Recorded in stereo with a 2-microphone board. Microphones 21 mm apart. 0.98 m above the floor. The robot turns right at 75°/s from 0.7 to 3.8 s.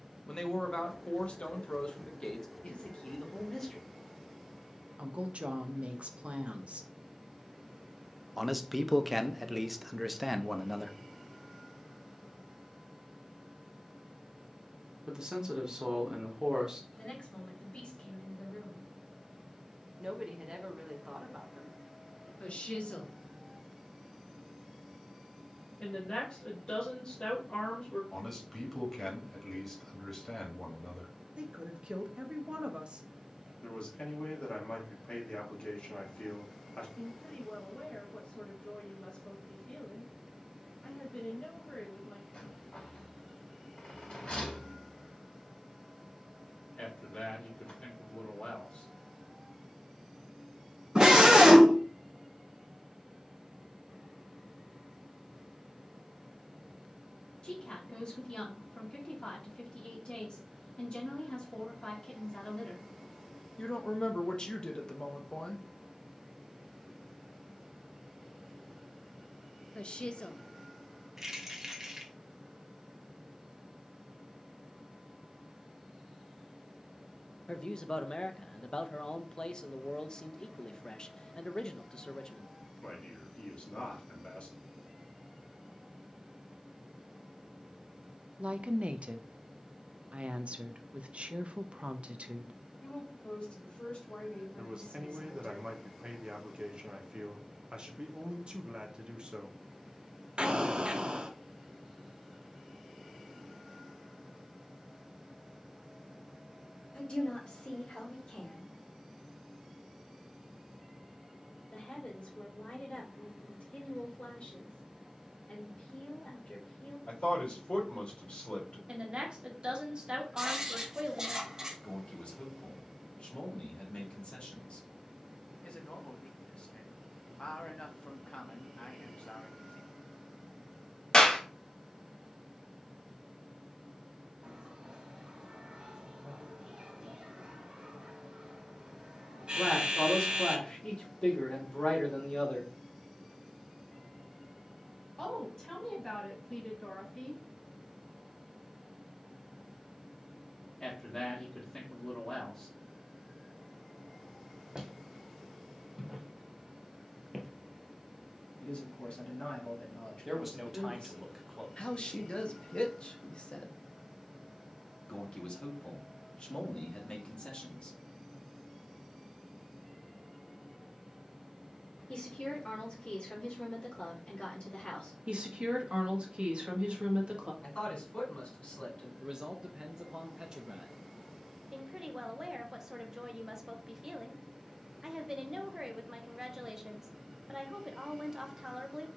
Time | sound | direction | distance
0.3 | a man speaking | 30° left | 1.0 m
2.6 | a man speaking | 90° left | 1.3 m
5.0 | a woman speaking | 70° right (ahead or behind) | 0.7 m
8.4 | a man speaking | centre (ahead or behind) | 0.5 m
15.1 | a man speaking | 25° right (ahead or behind) | 1.0 m
16.9 | a woman speaking | 60° left (ahead or behind) | 2.5 m
20.0 | a woman speaking | 35° right (ahead or behind) | 1.0 m
22.4 | a woman speaking | 70° left (ahead or behind) | 1.1 m
25.8 | a woman speaking | 50° left (ahead or behind) | 1.5 m
28.1 | a man speaking | 10° left (ahead or behind) | 1.4 m
31.4 | a woman speaking | 50° right (ahead or behind) | 0.7 m
33.6 | a man speaking | 60° left (ahead or behind) | 1.9 m
37.0 | a woman speaking | 40° left (ahead or behind) | 1.1 m
42.3 | a rattle | 60° left (ahead or behind) | 2.5 m
46.8 | a man speaking | 75° left (ahead or behind) | 2 m
51.0 | a scream | 35° right (ahead or behind) | 0.8 m
57.4 | a woman speaking | 55° left (ahead or behind) | 1.2 m
63.6 | a woman speaking | 45° left (ahead or behind) | 0.7 m
69.8 | a woman speaking | 55° left (ahead or behind) | 0.6 m
71.2 | keys jangling | 25° right (ahead or behind) | 1.0 m
77.5 | a man speaking | 45° left (ahead or behind) | 0.5 m
82.8 | a man speaking | 70° left (ahead or behind) | 2 m
88.4 | a woman speaking | 65° right (ahead or behind) | 0.5 m
92.8 | a woman speaking | 70° left (ahead or behind) | 2.5 m
94.6 | a man speaking | 45° right (ahead or behind) | 0.8 m
100.4 | an explosion | 60° right (ahead or behind) | 0.7 m
106.9 | a woman speaking | 65° left (ahead or behind) | 1.7 m
111.7 | a woman speaking | 65° left (ahead or behind) | 2.5 m
117.1 | a man speaking | 80° left | 2 m
118.9 | a woman speaking | 50° right (ahead or behind) | 1.6 m
120.4 | writing | 25° right (ahead or behind) | 0.9 m
121.8 | a man speaking | 75° left (ahead or behind) | 2.5 m
125.6 | a man speaking | 55° left (ahead or behind) | 1.1 m
131.1 | a clap | 45° left (ahead or behind) | 0.9 m
134.4 | a bell | 55° right (ahead or behind) | 1.2 m
139.6 | a man speaking | 55° left (ahead or behind) | 2.0 m
145.2 | a woman speaking | 25° left (ahead or behind) | 1.8 m
150.8 | a man speaking | 35° left (ahead or behind) | 1.0 m
154.8 | footsteps | 35° right (ahead or behind) | 1.9 m
158.6 | a man speaking | 65° left (ahead or behind) | 2.5 m
160.2 | a man speaking | 5° right (ahead or behind) | 1.1 m
161.8 | a woman speaking | 55° left (ahead or behind) | 0.9 m
165.1 | a man speaking | 50° left (ahead or behind) | 1.4 m
172.1 | a woman speaking | 60° left (ahead or behind) | 1.7 m
175.3 | a woman speaking | 60° right (ahead or behind) | 1.2 m
177.6 | a man speaking | 65° left (ahead or behind) | 2.5 m
179.2 | a man speaking | 25° right (ahead or behind) | 0.6 m
181.7 | a woman speaking | 20° right (ahead or behind) | 0.9 m